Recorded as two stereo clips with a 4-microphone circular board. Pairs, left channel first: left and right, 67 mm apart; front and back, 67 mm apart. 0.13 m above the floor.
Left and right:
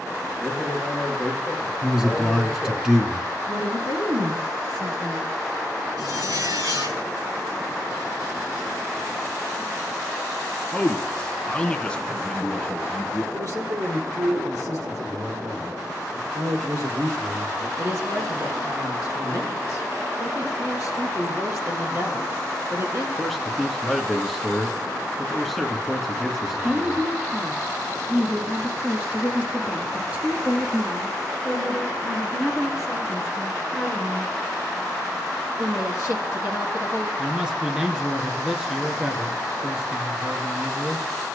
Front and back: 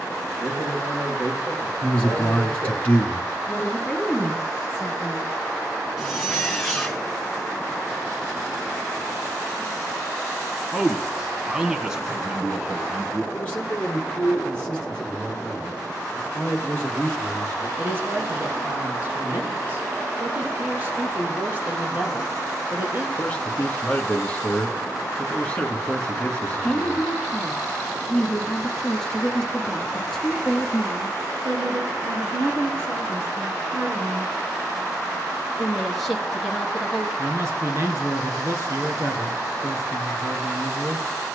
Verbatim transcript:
He was obliged to do. Well, don't bring him something. Oh yes, I'll never suffer him into a hole, uncle. There was something in the cool consistency of the young man. A quiet resolution in his look. It is hard to get Tom's commitment. He could appear stupid worse than the devil, but it is... Of course, the beast might have been disturbed, but there were certain points against this idea. When he came, he would have been forced to witness the death of two old men. They would have nothing sentenced him, not a minute. We made a shift to get off of the boat. There must be danger over to this year, if ever. Things seem more unusual.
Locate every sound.
0.4 s a man speaking: 160° right, 4 m; by 2.8 s straight behind, 4.5 m
1.8 s a man speaking: 30° right, 1.5 m
3.5 s a woman speaking: 70° right, 5.5 m
6.0 s a zipper: 80° right, 4.5 m
10.7 s a man speaking: 125° left, 1.0 m
13.3 s a man speaking: 75° right, 3 m
17.8 s a woman speaking: 125° right, 3.5 m
23.2 s a man speaking: 5° right, 1.1 m
26.6 s a woman speaking: 65° right, 1.7 m
31.4 s a woman speaking: 175° right, 1.7 m
35.6 s a woman speaking: 85° right, 2.5 m
37.2 s a man speaking: 160° right, 1.7 m